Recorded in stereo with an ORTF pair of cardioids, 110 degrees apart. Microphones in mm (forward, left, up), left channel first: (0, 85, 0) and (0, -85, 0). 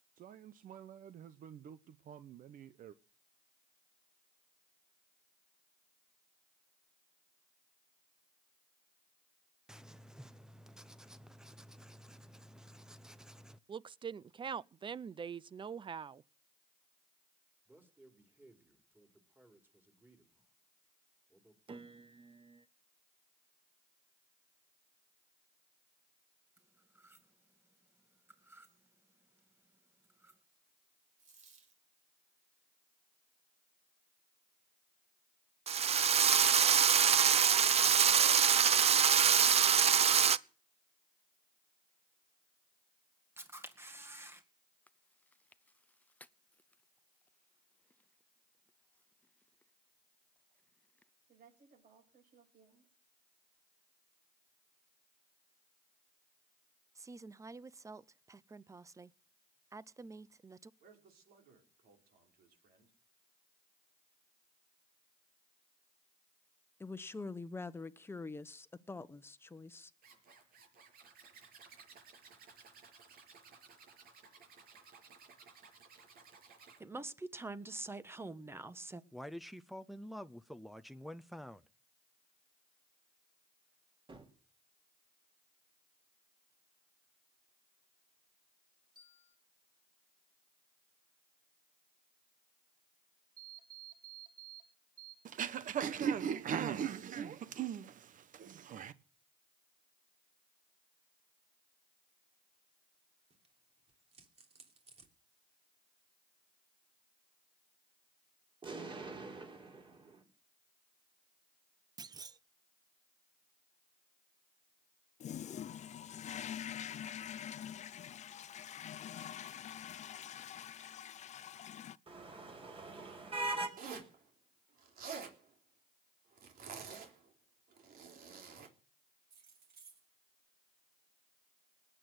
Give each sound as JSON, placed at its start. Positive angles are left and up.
{"t": 0.2, "sound": "a man speaking", "azimuth_deg": -55, "distance_m": 0.9}
{"t": 9.7, "sound": "writing", "azimuth_deg": -5, "distance_m": 0.8}
{"t": 13.7, "sound": "a woman speaking", "azimuth_deg": -30, "distance_m": 0.6}
{"t": 17.6, "sound": "a man speaking", "azimuth_deg": -10, "distance_m": 4.0}
{"t": 21.7, "sound": "a piano", "azimuth_deg": -30, "distance_m": 1.1}
{"t": 26.6, "sound": "cutlery clinking", "azimuth_deg": -15, "distance_m": 6.5}
{"t": 31.2, "sound": "a dropped coin", "azimuth_deg": -45, "distance_m": 4.0}
{"t": 35.7, "sound": "a drill", "azimuth_deg": -35, "distance_m": 0.6}
{"t": 43.4, "sound": "a camera shutter", "azimuth_deg": -15, "distance_m": 2.0}
{"t": 44.9, "sound": "chewing", "azimuth_deg": 10, "distance_m": 0.7}
{"t": 51.3, "sound": "a woman speaking", "azimuth_deg": -60, "distance_m": 7.5}
{"t": 57.0, "sound": "a woman speaking", "azimuth_deg": -20, "distance_m": 0.7}
{"t": 60.8, "sound": "a man speaking", "azimuth_deg": -65, "distance_m": 6.0}
{"t": 66.8, "sound": "a woman speaking", "azimuth_deg": 15, "distance_m": 1.2}
{"t": 70.0, "sound": "a zipper", "azimuth_deg": -65, "distance_m": 6.0}
{"t": 76.8, "sound": "a woman speaking", "azimuth_deg": -15, "distance_m": 1.2}
{"t": 79.1, "sound": "a man speaking", "azimuth_deg": 0, "distance_m": 0.7}
{"t": 84.1, "sound": "a gunshot", "azimuth_deg": -30, "distance_m": 4.0}
{"t": 89.0, "sound": "a bell", "azimuth_deg": -25, "distance_m": 5.0}
{"t": 93.4, "sound": "an alarm clock", "azimuth_deg": -20, "distance_m": 3.0}
{"t": 95.2, "sound": "throat clearing", "azimuth_deg": -55, "distance_m": 1.0}
{"t": 103.3, "sound": "tearing paper", "azimuth_deg": -40, "distance_m": 3.0}
{"t": 108.6, "sound": "an explosion", "azimuth_deg": -30, "distance_m": 4.5}
{"t": 112.0, "sound": "a clunk", "azimuth_deg": -25, "distance_m": 0.6}
{"t": 115.2, "sound": "a toilet flushing", "azimuth_deg": 45, "distance_m": 0.6}
{"t": 122.1, "sound": "a car horn", "azimuth_deg": -35, "distance_m": 5.5}
{"t": 123.8, "sound": "a zipper", "azimuth_deg": -60, "distance_m": 3.5}
{"t": 129.3, "sound": "keys jangling", "azimuth_deg": -70, "distance_m": 8.0}